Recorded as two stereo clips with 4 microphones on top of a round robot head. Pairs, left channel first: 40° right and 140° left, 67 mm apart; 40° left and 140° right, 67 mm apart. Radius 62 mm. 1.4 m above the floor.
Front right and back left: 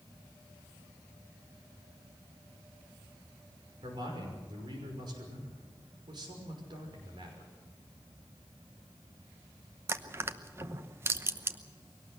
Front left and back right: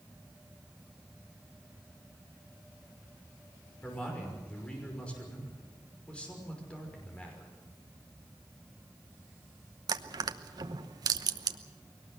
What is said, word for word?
Hermione, the reader must remember, was somewhat dark in the matter.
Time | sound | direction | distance
3.8 | a man speaking | 115° left | 5.5 m
9.9 | crushing | 165° right | 1.0 m